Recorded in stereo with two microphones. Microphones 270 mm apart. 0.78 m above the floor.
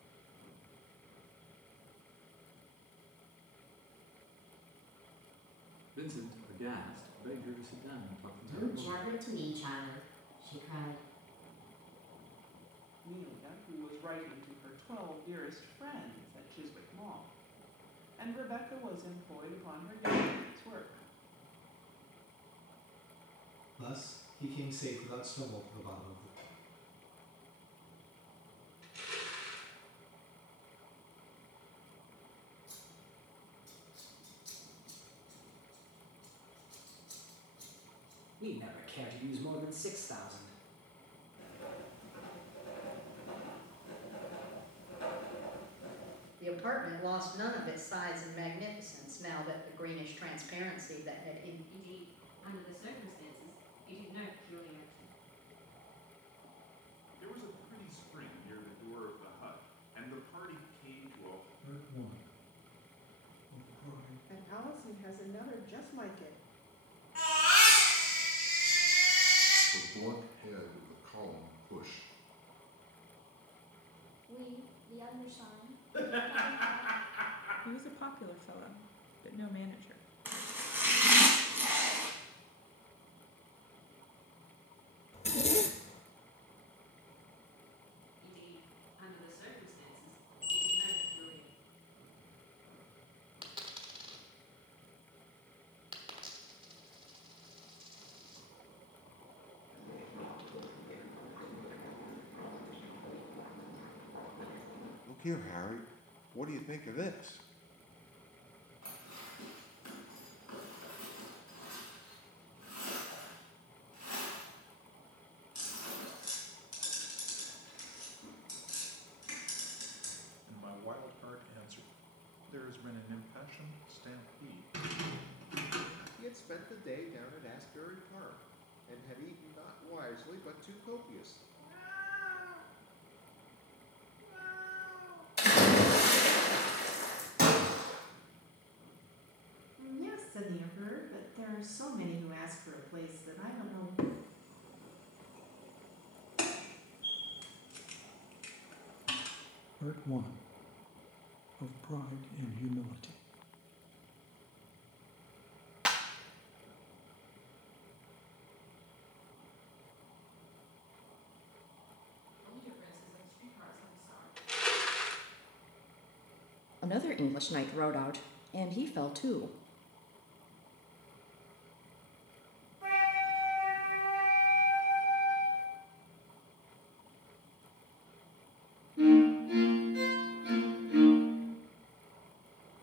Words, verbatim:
Vincent, aghast, begged her to sit down and talk to her. Don't jabber to me, child, she cried. Amelia, who was writing to her twelve dearest friends at Chiswick Mall, and Rebecca was employed upon her young man's work. Thus, he came safe without struggle to the bottom of the pit. We never care to use more than six thousand. The apartment lost none of its size and magnificence now that the greenish transparency that had in indeed, under the circumstances, it had no peculiarity. There was a pretty spring near the door of the hut, and the party came to a third one. And Allison has another just like it. The blunt head of the column pushed. We, the undersigned. He was a popular fellow, but no manager. Indeed, under the circumstances, it is no peculiar. Look here, Harry. What do you think of this? And my wild heart answered, there has been an impassioned stampede. He had spent the day down at Asbury Park, and had eaten not wisely, but too copiously. Said the Emperor, but there are so many who ask for a place that I don't know. Part one of Pride and Humility. Another English knight rode out, and he fell too.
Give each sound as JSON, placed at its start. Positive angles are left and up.
{"t": 6.0, "sound": "a man speaking", "side_deg": -65, "distance_m": 1.4}
{"t": 8.5, "sound": "a woman speaking", "side_deg": -80, "distance_m": 3.5}
{"t": 13.0, "sound": "a woman speaking", "side_deg": -15, "distance_m": 1.6}
{"t": 20.0, "sound": "hammering", "side_deg": -50, "distance_m": 3.5}
{"t": 23.8, "sound": "a man speaking", "side_deg": 65, "distance_m": 3.0}
{"t": 26.4, "sound": "a piano", "side_deg": 80, "distance_m": 5.5}
{"t": 28.8, "sound": "crushing", "side_deg": -70, "distance_m": 1.7}
{"t": 32.7, "sound": "scissors", "side_deg": 70, "distance_m": 4.5}
{"t": 38.4, "sound": "a man speaking", "side_deg": -65, "distance_m": 2.5}
{"t": 41.4, "sound": "writing", "side_deg": 75, "distance_m": 3.5}
{"t": 46.4, "sound": "a woman speaking", "side_deg": -45, "distance_m": 2.5}
{"t": 51.7, "sound": "a woman speaking", "side_deg": 80, "distance_m": 4.0}
{"t": 57.2, "sound": "a man speaking", "side_deg": 60, "distance_m": 1.8}
{"t": 61.6, "sound": "a man speaking", "side_deg": 70, "distance_m": 3.0}
{"t": 64.3, "sound": "a woman speaking", "side_deg": 40, "distance_m": 1.7}
{"t": 67.2, "sound": "a baby crying", "side_deg": 65, "distance_m": 3.5}
{"t": 69.7, "sound": "a man speaking", "side_deg": -75, "distance_m": 2.5}
{"t": 74.3, "sound": "a woman speaking", "side_deg": -10, "distance_m": 1.4}
{"t": 75.9, "sound": "laughter", "side_deg": 60, "distance_m": 2.5}
{"t": 77.7, "sound": "a woman speaking", "side_deg": 45, "distance_m": 0.8}
{"t": 80.2, "sound": "chopping", "side_deg": -10, "distance_m": 1.4}
{"t": 85.1, "sound": "a zipper", "side_deg": 25, "distance_m": 0.5}
{"t": 88.2, "sound": "a woman speaking", "side_deg": 70, "distance_m": 4.5}
{"t": 90.4, "sound": "a bell", "side_deg": 55, "distance_m": 2.0}
{"t": 93.4, "sound": "a dropped coin", "side_deg": -20, "distance_m": 1.2}
{"t": 99.7, "sound": "boiling", "side_deg": 80, "distance_m": 5.0}
{"t": 105.1, "sound": "a man speaking", "side_deg": 30, "distance_m": 0.8}
{"t": 108.8, "sound": "dishes clattering", "side_deg": 75, "distance_m": 3.5}
{"t": 115.5, "sound": "tapping", "side_deg": 75, "distance_m": 3.0}
{"t": 120.5, "sound": "a man speaking", "side_deg": -60, "distance_m": 0.9}
{"t": 124.7, "sound": "a rattle", "side_deg": -65, "distance_m": 0.9}
{"t": 126.2, "sound": "a man speaking", "side_deg": 35, "distance_m": 1.2}
{"t": 131.6, "sound": "a cat meowing", "side_deg": -55, "distance_m": 1.4}
{"t": 135.4, "sound": "a splash", "side_deg": 35, "distance_m": 1.4}
{"t": 137.4, "sound": "breaking glass", "side_deg": -35, "distance_m": 3.0}
{"t": 139.8, "sound": "a woman speaking", "side_deg": -70, "distance_m": 1.8}
{"t": 144.0, "sound": "a crack", "side_deg": 70, "distance_m": 1.1}
{"t": 149.8, "sound": "a man speaking", "side_deg": 20, "distance_m": 0.8}
{"t": 155.8, "sound": "a clap", "side_deg": -5, "distance_m": 0.9}
{"t": 162.4, "sound": "a woman speaking", "side_deg": 70, "distance_m": 5.5}
{"t": 164.4, "sound": "crushing", "side_deg": 5, "distance_m": 0.7}
{"t": 166.8, "sound": "a woman speaking", "side_deg": 40, "distance_m": 0.7}
{"t": 172.8, "sound": "a flute", "side_deg": 75, "distance_m": 4.0}
{"t": 179.0, "sound": "a violin", "side_deg": -40, "distance_m": 2.0}